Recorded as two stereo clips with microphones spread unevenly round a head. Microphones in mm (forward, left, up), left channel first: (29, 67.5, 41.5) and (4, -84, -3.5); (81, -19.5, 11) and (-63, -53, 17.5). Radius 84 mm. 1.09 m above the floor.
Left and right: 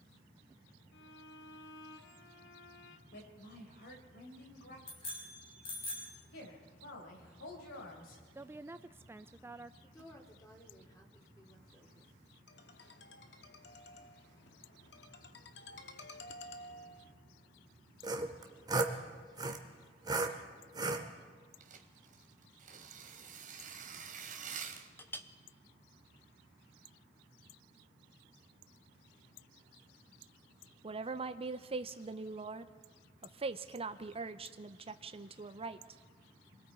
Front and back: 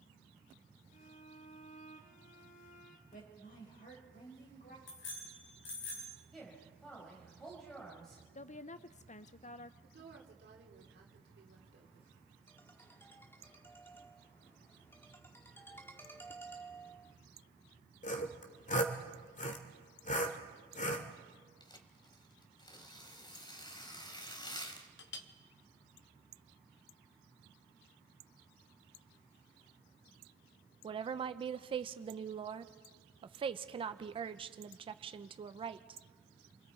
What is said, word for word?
With my heart-rending breath. Here, Polly, hold your arms. There'll be enough expense without our... The door of the dining room happens to be left open. Whatever might be the face of the new lord, a face cannot be urged in objection to a right.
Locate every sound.
0.9 s a violin: 65° left, 1.3 m
3.1 s a woman speaking: 60° left, 5.5 m
4.9 s a bicycle bell: 25° left, 5.5 m
6.3 s a woman speaking: 100° left, 5 m
8.3 s a woman speaking: 30° right, 0.5 m
9.8 s a woman speaking: 155° left, 2.5 m
12.5 s a ringtone: 90° left, 1.2 m
18.0 s sawing: 30° right, 1.9 m
21.6 s tearing paper: 50° right, 2.0 m
25.0 s a clink: 10° left, 1.0 m
30.8 s a woman speaking: 120° right, 0.9 m